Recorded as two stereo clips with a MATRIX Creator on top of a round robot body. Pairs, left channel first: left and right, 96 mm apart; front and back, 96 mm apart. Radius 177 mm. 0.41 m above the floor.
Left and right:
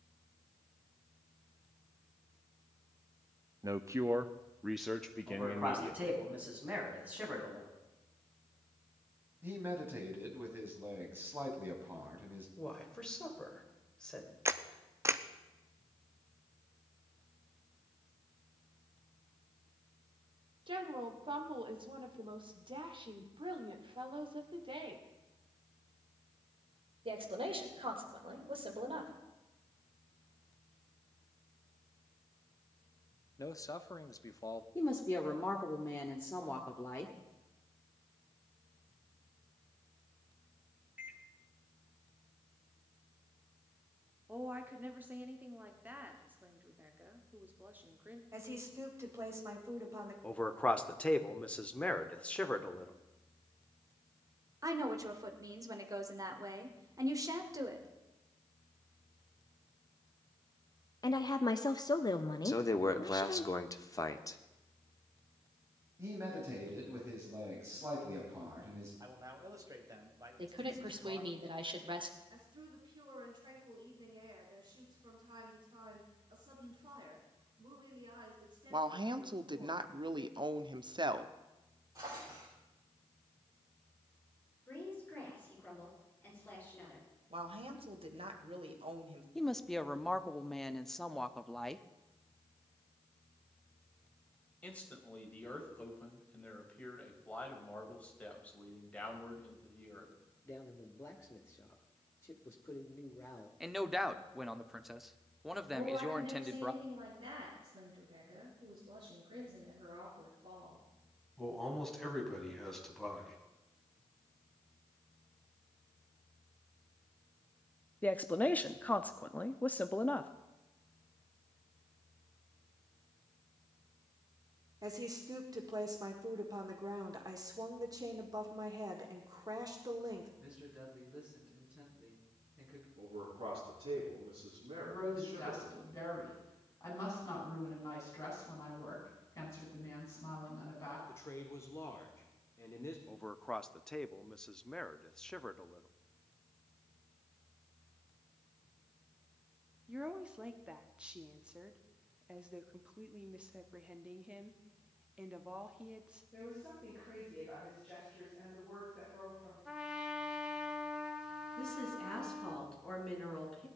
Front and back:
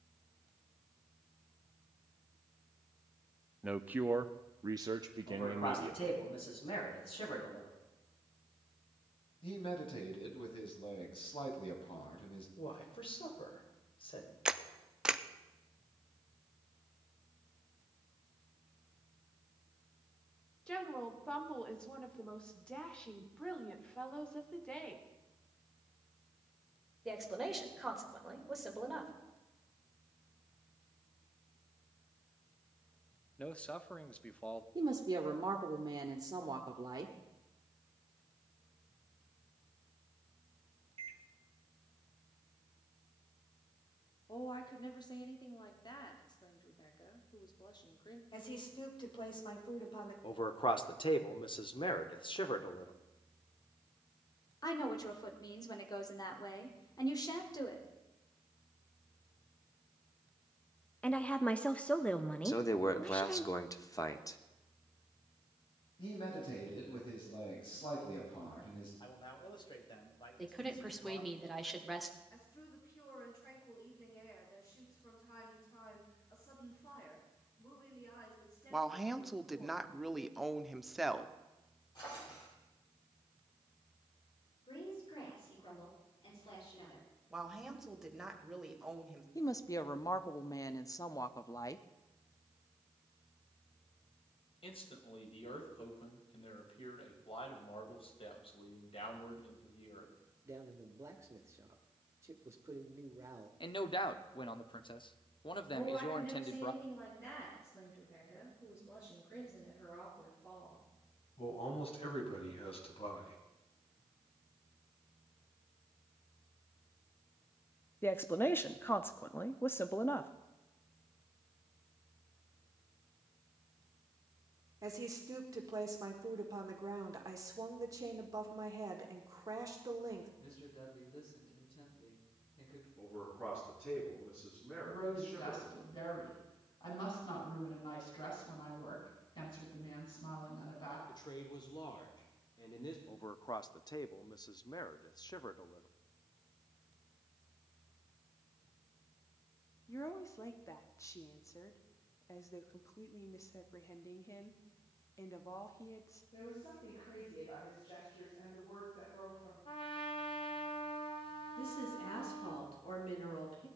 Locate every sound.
3.6 s a man speaking: 105° right, 0.9 m; by 6.2 s 150° left, 1.5 m
5.3 s a man speaking: 15° right, 5 m
9.4 s a man speaking: 25° right, 3.5 m
12.6 s a woman speaking: 10° left, 3 m
14.4 s a camera shutter: 105° right, 0.9 m
20.7 s a woman speaking: 80° right, 2.5 m
27.1 s a woman speaking: 90° right, 3 m
33.4 s a man speaking: 70° left, 1.0 m
34.8 s a woman speaking: 155° left, 1.6 m
41.0 s a microwave: 165° right, 2 m
44.3 s a woman speaking: 25° right, 1.6 m
48.3 s a woman speaking: 30° right, 3 m
50.2 s a man speaking: 15° left, 1.4 m
54.6 s a woman speaking: 40° right, 2 m
61.0 s a woman speaking: 75° left, 0.9 m
62.5 s a man speaking: 45° left, 1.3 m
66.0 s a man speaking: 30° right, 3.5 m
69.0 s a man speaking: 35° right, 3 m
70.4 s a woman speaking: 90° right, 2 m
72.3 s a woman speaking: 50° right, 8.5 m
78.7 s a woman speaking: 90° right, 1.1 m
82.0 s a drawer: 40° right, 8 m
84.7 s a woman speaking: 20° left, 9.5 m
87.3 s a woman speaking: 95° right, 2.5 m
89.3 s a woman speaking: 5° left, 1.0 m
94.6 s a man speaking: 15° left, 3 m
100.5 s a man speaking: 140° left, 1.7 m
103.6 s a man speaking: 5° right, 1.2 m
105.7 s a woman speaking: 55° right, 7.5 m
111.4 s a man speaking: 5° left, 3.5 m
118.0 s a woman speaking: 35° left, 0.9 m
124.8 s a woman speaking: 135° right, 1.8 m
130.4 s a man speaking: 15° right, 8.5 m
133.0 s a man speaking: 65° right, 7.5 m
134.8 s a woman speaking: 30° left, 5.5 m
141.1 s a man speaking: 30° left, 1.8 m
143.1 s a man speaking: 10° left, 0.9 m
149.9 s a woman speaking: 20° right, 1.4 m
156.3 s a woman speaking: 5° left, 10 m
159.7 s a trumpet: 10° right, 1.6 m
161.6 s a woman speaking: 5° left, 6 m